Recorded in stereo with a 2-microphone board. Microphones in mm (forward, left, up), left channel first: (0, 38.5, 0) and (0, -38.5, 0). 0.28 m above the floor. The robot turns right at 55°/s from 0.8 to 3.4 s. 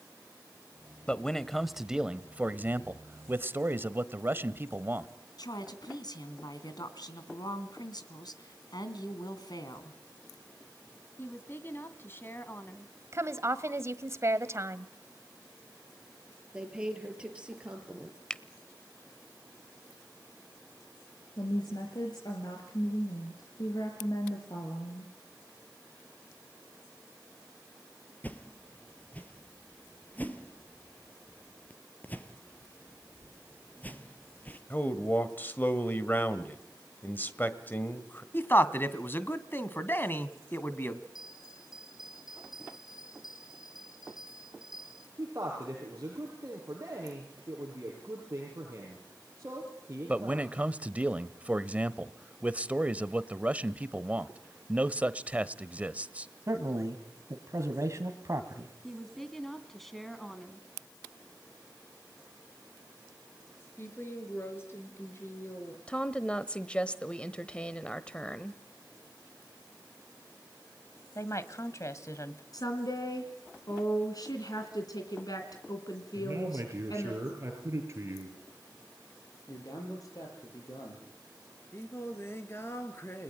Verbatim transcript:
But when it comes to dealing, for example, with stories of what the Russian people want, try to please him by the adoption of wrong principles, and you will fail. He was big enough to share honor. Come as often as you can spare the time. They paid her tipsy compliment. When these methods are not convenient, we recommend the following. Toad walked slowly round it, inspecting. He thought that if it was a good thing for Danny, it would be a... He thought that if it was a good thing for Danny, it would be a good thing for him. So he... But when it comes to dealing, for example, with stories of what the Russian people want, no such test exists. Certainly, the preservation of property. He was big enough to share honor. Tom did not suggest that we entertain in our turn. They might contrast it on... Someday, oh, she'd have to take him back to open fields. No, my dear sir, I put it to you. Your downward step to be done. People think I'm crazy.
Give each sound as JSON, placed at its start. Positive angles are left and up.
{"t": 1.1, "sound": "a man speaking", "azimuth_deg": 150, "distance_m": 1.1}
{"t": 5.4, "sound": "a woman speaking", "side_deg": 65, "distance_m": 3.0}
{"t": 11.2, "sound": "a woman speaking", "side_deg": 30, "distance_m": 2.0}
{"t": 13.1, "sound": "a woman speaking", "side_deg": -40, "distance_m": 1.4}
{"t": 16.5, "sound": "a woman speaking", "side_deg": -15, "distance_m": 5.5}
{"t": 18.3, "sound": "a finger snap", "side_deg": 10, "distance_m": 0.7}
{"t": 21.4, "sound": "a woman speaking", "side_deg": 65, "distance_m": 4.5}
{"t": 28.2, "sound": "a whoosh", "side_deg": 25, "distance_m": 1.8}
{"t": 34.7, "sound": "a man speaking", "side_deg": 25, "distance_m": 1.7}
{"t": 38.3, "sound": "a man speaking", "side_deg": 25, "distance_m": 1.7}
{"t": 41.1, "sound": "a bell", "side_deg": 55, "distance_m": 7.0}
{"t": 45.2, "sound": "a man speaking", "side_deg": -40, "distance_m": 6.5}
{"t": 50.1, "sound": "a man speaking", "side_deg": -20, "distance_m": 0.9}
{"t": 56.5, "sound": "a man speaking", "side_deg": -40, "distance_m": 1.8}
{"t": 58.8, "sound": "a woman speaking", "side_deg": 5, "distance_m": 2.5}
{"t": 63.8, "sound": "a woman speaking", "side_deg": 30, "distance_m": 5.0}
{"t": 65.9, "sound": "a woman speaking", "side_deg": 15, "distance_m": 0.9}
{"t": 71.2, "sound": "a woman speaking", "side_deg": 40, "distance_m": 1.7}
{"t": 72.5, "sound": "a woman speaking", "side_deg": 55, "distance_m": 2.5}
{"t": 76.2, "sound": "a man speaking", "side_deg": -40, "distance_m": 6.0}
{"t": 79.5, "sound": "a man speaking", "side_deg": 45, "distance_m": 8.5}
{"t": 81.7, "sound": "singing", "side_deg": 35, "distance_m": 2.0}